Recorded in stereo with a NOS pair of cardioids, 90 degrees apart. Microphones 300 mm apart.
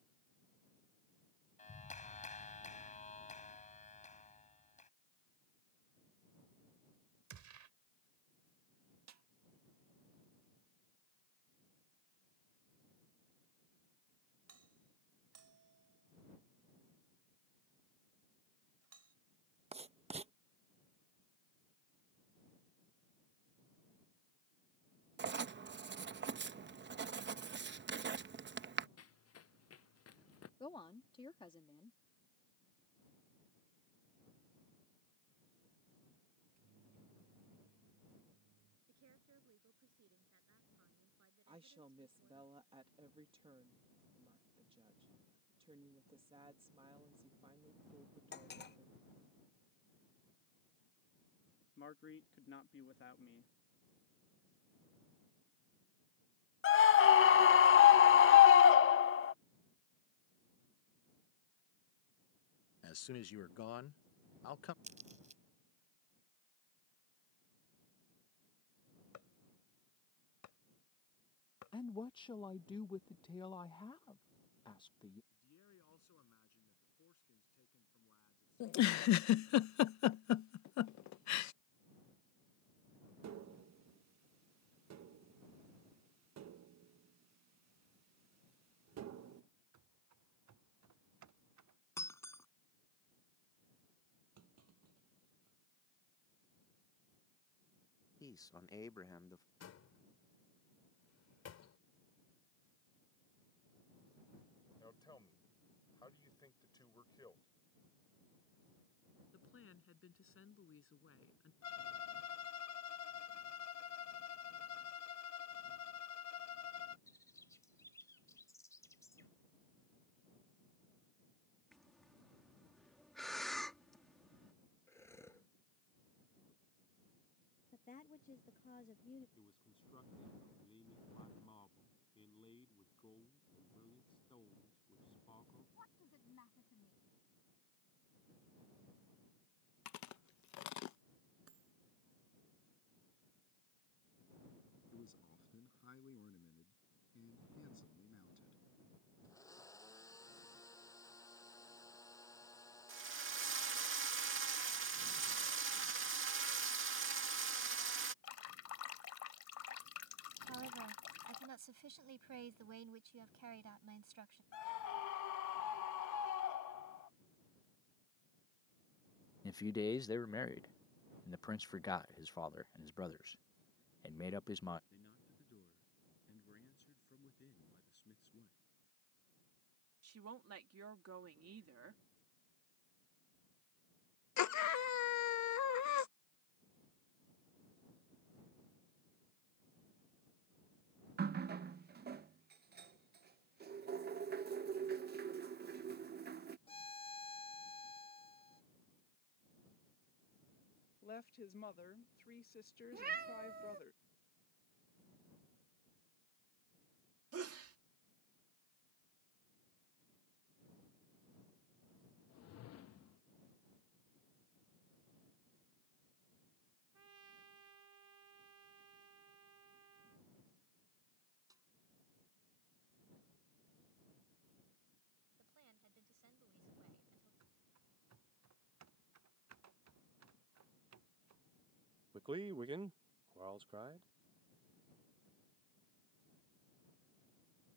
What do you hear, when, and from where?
1.6 s a clap: 20° left
7.3 s a gunshot: 60° right
9.1 s a snare drum: 60° right
14.5 s a doorbell: 50° right
19.7 s writing: 20° right
25.2 s writing: 35° right
29.0 s running footsteps: 50° left
30.6 s a woman speaking: 15° left
36.4 s a microwave: 65° right
38.9 s a woman speaking: 55° right
41.5 s a woman speaking: 15° right
48.3 s cutlery clinking: 35° left
51.8 s a man speaking: 35° left
56.6 s a scream: 40° left
62.8 s a man speaking: 50° left
64.8 s a crack: 20° right
69.1 s chopping: 60° left
71.7 s a woman speaking: 15° left
75.3 s a man speaking: 65° left
78.6 s a giggle: 65° left
83.2 s tapping: 60° right
89.7 s running footsteps: 65° right
92.0 s breaking glass: 10° left
94.4 s a clunk: 50° right
98.2 s a man speaking: 10° left
99.6 s a door slam: 50° left
104.8 s a man speaking: 15° left
109.3 s a woman speaking: 40° left
111.6 s a violin: 60° left
117.1 s a bird: 10° left
121.7 s breathing: straight ahead
124.9 s breathing: 10° left
127.7 s a woman speaking: 25° left
129.4 s a man speaking: 15° left
135.8 s a woman speaking: 50° left
139.8 s chewing: 65° left
141.5 s a dropped coin: 45° right
144.9 s a man speaking: 40° left
149.2 s a blender: 10° left
152.9 s a drill: 40° right
158.2 s dripping: 60° left
160.5 s a woman speaking: 60° right
164.5 s a scream: 65° left
169.4 s a man speaking: 10° left
174.9 s a man speaking: 35° left
180.0 s a woman speaking: 50° right
184.4 s a scream: 60° left
191.2 s a running tap: 30° right
196.7 s a violin: 20° left
201.0 s a woman speaking: 30° left
202.9 s a cat meowing: 30° right
207.3 s a sneeze: 50° right
212.3 s a whoosh: 55° left
216.9 s a trumpet: 50° right
221.5 s a snare drum: 10° right
225.4 s a woman speaking: 60° right
227.4 s running footsteps: 60° right
232.1 s a man speaking: 15° right